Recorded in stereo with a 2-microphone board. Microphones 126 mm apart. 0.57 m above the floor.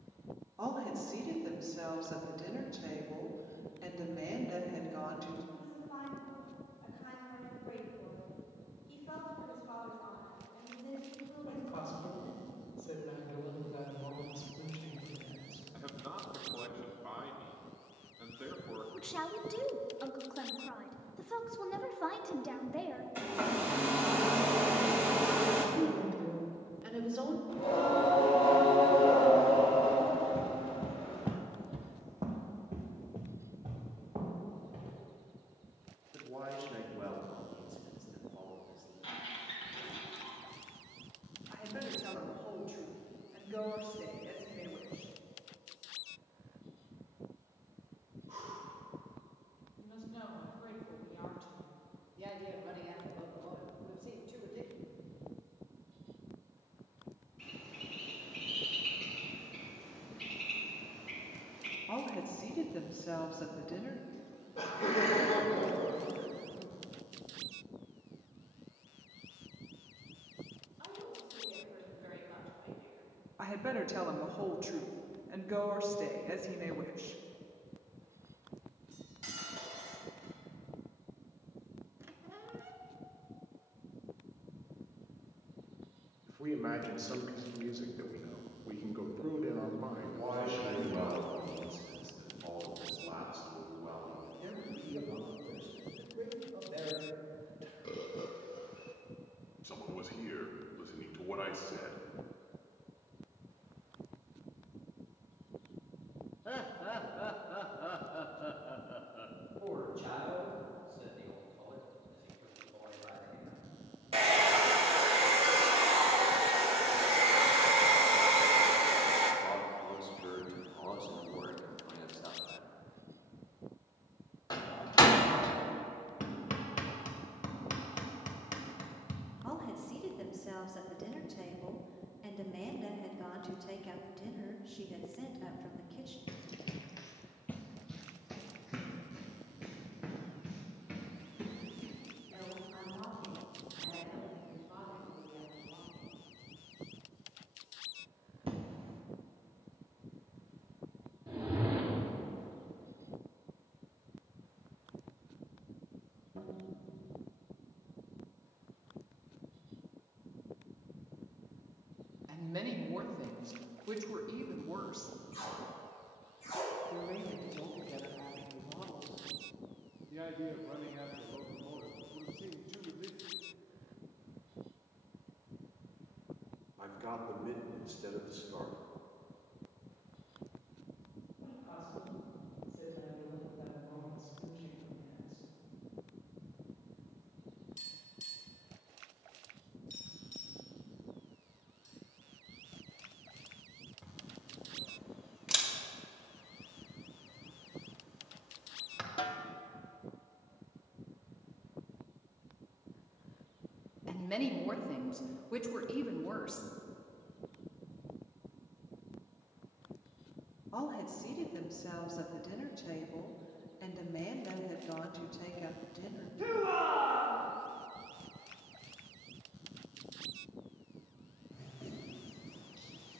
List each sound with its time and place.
0.6 s a woman speaking: 30° right (ahead or behind), 1.4 m
5.5 s a woman speaking: 60° left (ahead or behind), 3.5 m
11.5 s a woman speaking: 70° left (ahead or behind), 2.5 m
15.7 s a man speaking: 15° right (ahead or behind), 1.1 m
18.9 s a woman speaking: 5° left (ahead or behind), 0.7 m
23.1 s a hair dryer: 15° right (ahead or behind), 1.2 m
25.8 s a woman speaking: 10° right (ahead or behind), 1.3 m
27.5 s singing: 60° left (ahead or behind), 3 m
30.4 s footsteps: 60° left (ahead or behind), 1.3 m; by 35.0 s 80° right, 5 m
36.1 s a man speaking: 35° right (ahead or behind), 1.0 m
39.0 s a squeak: 50° left (ahead or behind), 2.5 m
41.5 s a woman speaking: 15° right (ahead or behind), 1.8 m
48.3 s breathing: 70° right (ahead or behind), 1.8 m
49.8 s a woman speaking: 50° left (ahead or behind), 2.5 m
52.2 s a man speaking: 50° right (ahead or behind), 2.5 m
57.4 s a bird: 5° left (ahead or behind), 3.5 m
61.9 s a woman speaking: 15° left (ahead or behind), 0.7 m
64.1 s laughter: 55° left (ahead or behind), 1.3 m
70.8 s a woman speaking: 60° right (ahead or behind), 3 m
73.4 s a woman speaking: 20° right (ahead or behind), 0.7 m
78.9 s cutlery clinking: 80° right, 2.5 m
82.0 s a squeak: 20° right (ahead or behind), 0.6 m
86.3 s a man speaking: 30° right (ahead or behind), 1.1 m
90.0 s a man speaking: 55° right (ahead or behind), 2.5 m
94.4 s a man speaking: 70° right (ahead or behind), 2.5 m
97.8 s a bird: 45° left (ahead or behind), 1.0 m
99.6 s a man speaking: 20° left (ahead or behind), 1.1 m
106.5 s laughter: 15° left (ahead or behind), 0.6 m
109.6 s a man speaking: 55° right (ahead or behind), 4 m
114.1 s a hair dryer: 50° right (ahead or behind), 1.0 m
119.4 s a man speaking: 35° left (ahead or behind), 1.0 m
124.5 s a door slam: 35° left (ahead or behind), 0.7 m
126.2 s hammering: 85° left, 1.0 m
129.4 s a woman speaking: centre (ahead or behind), 0.9 m
136.3 s running footsteps: 45° left (ahead or behind), 0.7 m; by 141.9 s 10° right (ahead or behind), 4.5 m
142.3 s a woman speaking: 20° right (ahead or behind), 3 m
148.5 s an explosion: 45° right (ahead or behind), 0.6 m
151.3 s a whoosh: 35° right (ahead or behind), 1.3 m
156.4 s a guitar: 55° right (ahead or behind), 1.0 m
162.3 s a woman speaking: 30° right (ahead or behind), 0.8 m
165.3 s tape being pulled: 60° left (ahead or behind), 2.5 m
166.9 s a woman speaking: 20° left (ahead or behind), 0.9 m
170.1 s a man speaking: 30° right (ahead or behind), 0.7 m
176.8 s a man speaking: 60° right (ahead or behind), 1.6 m
181.4 s a woman speaking: 65° left (ahead or behind), 3 m
187.8 s tapping: 80° left, 2.5 m
194.0 s a camera shutter: 5° right (ahead or behind), 1.3 m
199.2 s a snare drum: 45° left (ahead or behind), 0.5 m
204.1 s a woman speaking: 5° left (ahead or behind), 0.6 m
210.7 s a woman speaking: 30° left (ahead or behind), 0.7 m
216.4 s a shout: 45° right (ahead or behind), 1.2 m
221.5 s running footsteps: 15° left (ahead or behind), 2.5 m; by 223.2 s 50° left (ahead or behind), 3 m